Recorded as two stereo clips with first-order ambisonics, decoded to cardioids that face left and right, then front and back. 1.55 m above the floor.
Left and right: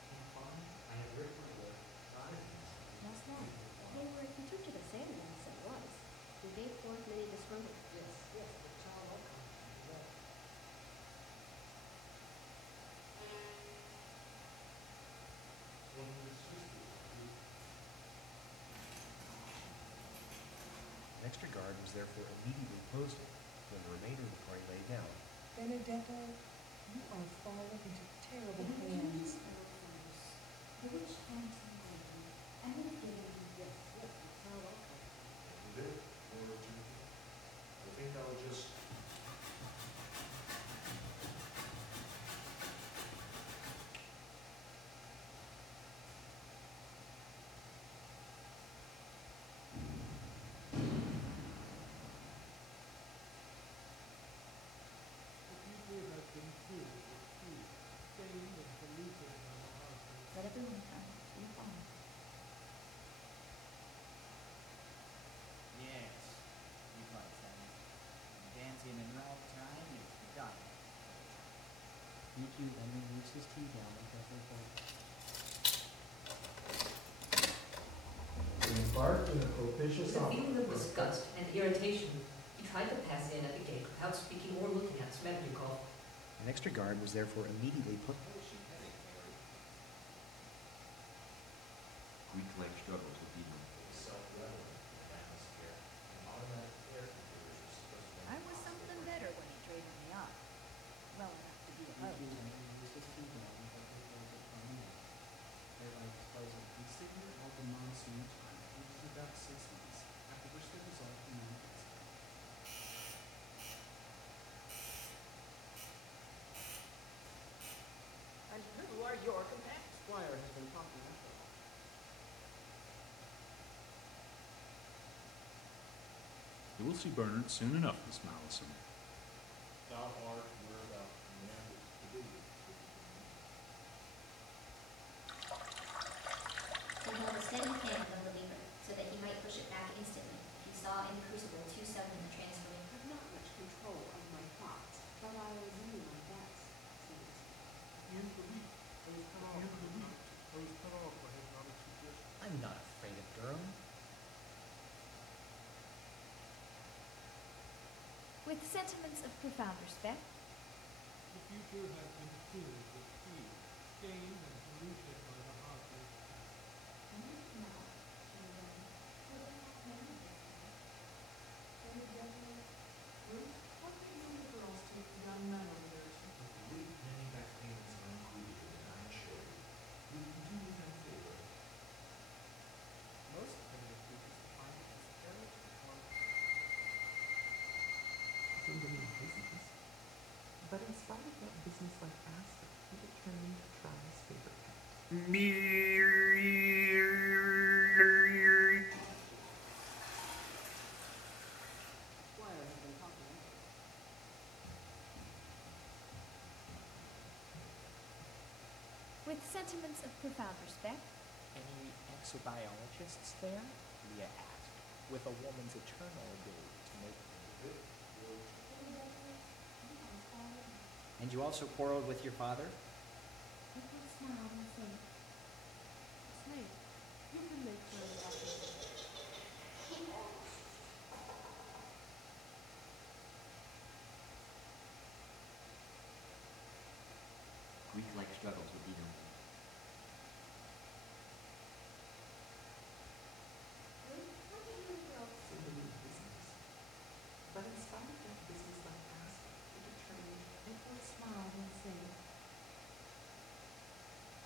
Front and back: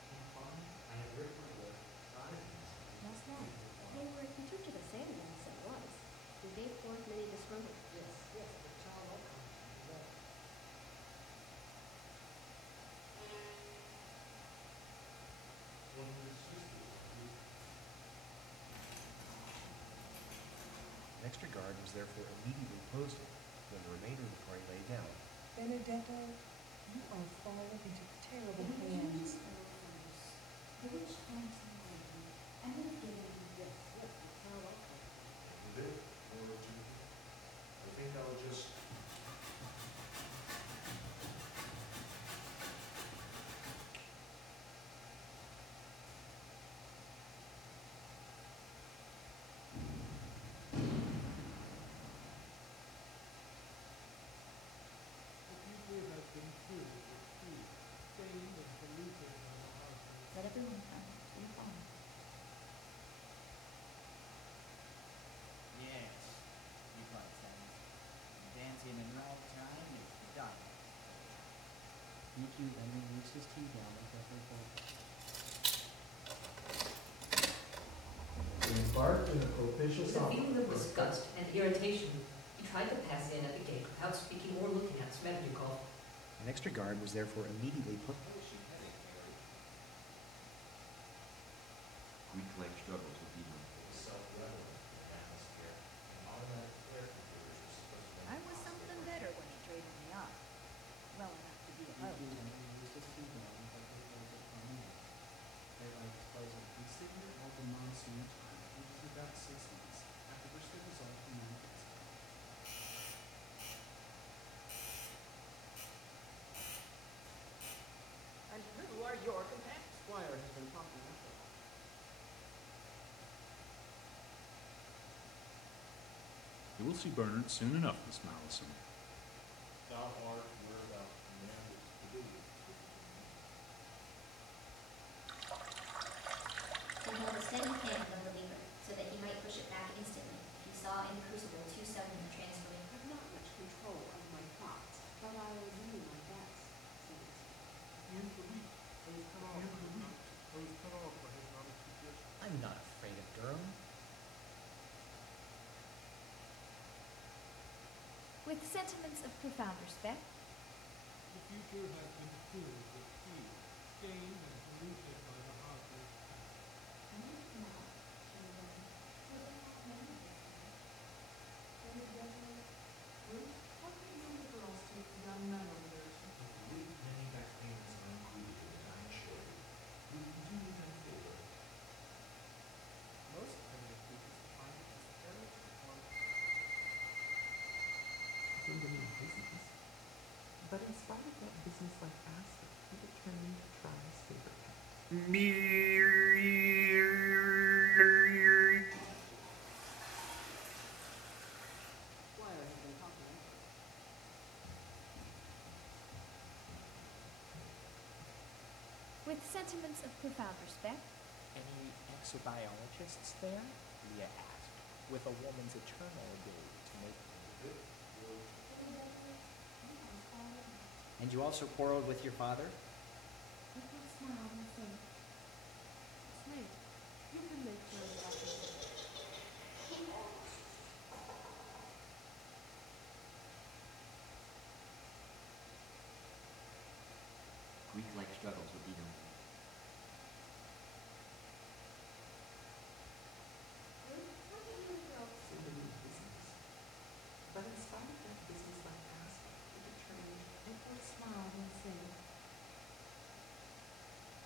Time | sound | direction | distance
0.1 | a man speaking | 85° left | 2.0 m
3.0 | a woman speaking | 115° left | 1.2 m
4.4 | a woman speaking | 35° left | 1.6 m
7.9 | a man speaking | 75° left | 2 m
13.2 | a violin | 65° left | 2.5 m
15.9 | a man speaking | 5° left | 6 m
18.7 | cutlery clinking | 10° right | 4 m
21.1 | a man speaking | 130° left | 0.8 m
25.6 | a woman speaking | 160° right | 0.8 m
28.6 | a woman speaking | 65° left | 3 m
33.6 | a man speaking | 15° left | 1.2 m
35.4 | a man speaking | 5° left | 4 m
38.8 | sawing | 60° left | 2 m
43.9 | a finger snap | 40° left | 1.9 m
49.7 | a gunshot | 40° left | 4 m
55.5 | a man speaking | 15° right | 1.0 m
60.3 | a woman speaking | 15° left | 1.0 m
65.7 | a man speaking | 15° right | 1.8 m
72.3 | a man speaking | 145° left | 0.8 m
74.8 | keys jangling | 105° left | 1.2 m
78.7 | a man speaking | straight ahead | 3 m
80.1 | a man speaking | 20° left | 5.5 m
86.4 | a man speaking | 75° left | 0.7 m
88.2 | a man speaking | 15° right | 3 m
92.3 | a man speaking | 100° left | 2 m
93.8 | a man speaking | 20° left | 6.5 m
98.3 | a woman speaking | 115° right | 0.6 m
102.0 | a man speaking | 60° left | 2.5 m
106.8 | a man speaking | 40° left | 2.5 m
112.6 | a doorbell | 15° right | 2.5 m
118.5 | a man speaking | 90° left | 1.6 m
119.9 | a man speaking | 105° left | 1.1 m
126.8 | a man speaking | 40° left | 0.5 m
129.9 | a man speaking | 15° right | 3.5 m
135.3 | a running tap | 135° left | 0.7 m
137.1 | a woman speaking | 50° left | 5 m
142.9 | a woman speaking | 45° left | 3.5 m
148.0 | a man speaking | 75° left | 1.5 m
149.4 | a man speaking | 70° left | 1.1 m
152.4 | a man speaking | 170° right | 0.8 m
158.5 | a woman speaking | 60° left | 0.7 m
161.3 | a man speaking | 20° right | 1.8 m
167.1 | a woman speaking | 25° left | 5.5 m
171.8 | a woman speaking | 60° left | 3 m
173.2 | a woman speaking | 65° left | 4 m
176.4 | a man speaking | 10° left | 5 m
183.3 | a man speaking | 90° left | 1.9 m
186.1 | a violin | 50° left | 5.5 m
188.6 | a woman speaking | 30° right | 0.8 m
195.1 | singing | 155° left | 0.5 m
198.9 | a toilet flushing | 85° left | 3.5 m
202.2 | a man speaking | 5° right | 1.1 m
204.6 | running footsteps | 30° left | 3.5 m
209.3 | a woman speaking | 175° right | 0.5 m
211.6 | a man speaking | 5° left | 0.6 m
217.3 | a man speaking | 45° left | 6 m
218.7 | a woman speaking | straight ahead | 4 m
221.2 | a man speaking | 10° right | 0.8 m
223.7 | a woman speaking | 95° left | 3.5 m
226.3 | a woman speaking | 55° left | 1.0 m
227.9 | laughter | 5° left | 3.5 m
231.1 | knocking | 65° left | 3.5 m
237.9 | a man speaking | 105° left | 1.6 m
244.0 | a woman speaking | 25° left | 4.5 m
245.4 | a woman speaking | 20° left | 3.5 m
250.7 | a woman speaking | straight ahead | 1.3 m